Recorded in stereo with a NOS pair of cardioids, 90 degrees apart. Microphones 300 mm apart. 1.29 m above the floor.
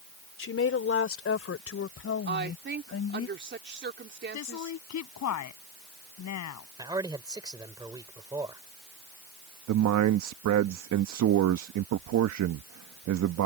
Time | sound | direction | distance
0.4 | a woman speaking | 45° left | ?
2.3 | a woman speaking | 35° right | ?
4.3 | a woman speaking | 65° left | ?
6.8 | a man speaking | 15° right | ?
9.7 | a man speaking | 65° right | ?